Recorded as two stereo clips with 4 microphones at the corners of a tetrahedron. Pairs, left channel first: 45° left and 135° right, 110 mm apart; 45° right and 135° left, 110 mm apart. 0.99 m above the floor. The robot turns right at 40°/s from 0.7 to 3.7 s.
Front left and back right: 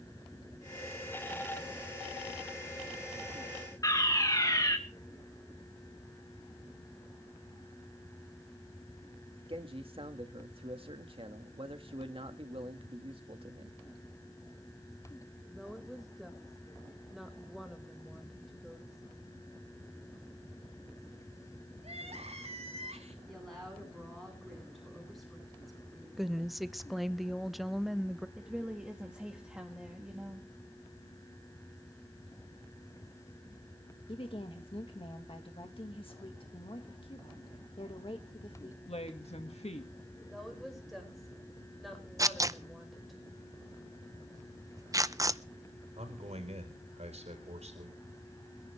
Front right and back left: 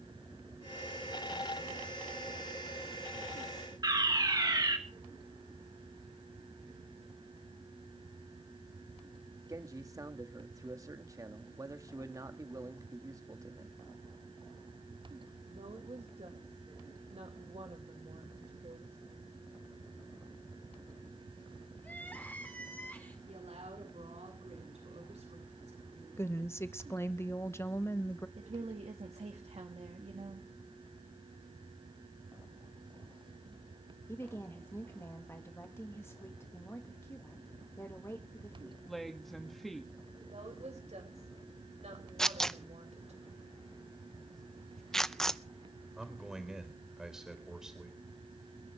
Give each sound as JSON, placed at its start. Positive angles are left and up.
{"t": 3.8, "sound": "a fire alarm", "azimuth_deg": 95, "distance_m": 1.8}
{"t": 9.5, "sound": "a man speaking", "azimuth_deg": -165, "distance_m": 1.7}
{"t": 15.5, "sound": "a woman speaking", "azimuth_deg": 135, "distance_m": 1.6}
{"t": 21.8, "sound": "crying", "azimuth_deg": -115, "distance_m": 3.0}
{"t": 23.3, "sound": "a woman speaking", "azimuth_deg": 135, "distance_m": 9.5}
{"t": 26.2, "sound": "a woman speaking", "azimuth_deg": -50, "distance_m": 0.8}
{"t": 28.4, "sound": "a woman speaking", "azimuth_deg": 145, "distance_m": 1.6}
{"t": 34.1, "sound": "a woman speaking", "azimuth_deg": 20, "distance_m": 1.6}
{"t": 38.9, "sound": "a woman speaking", "azimuth_deg": 45, "distance_m": 1.8}
{"t": 40.2, "sound": "a woman speaking", "azimuth_deg": 135, "distance_m": 5.5}
{"t": 42.2, "sound": "tearing paper", "azimuth_deg": -125, "distance_m": 0.6}
{"t": 46.0, "sound": "a man speaking", "azimuth_deg": -140, "distance_m": 4.0}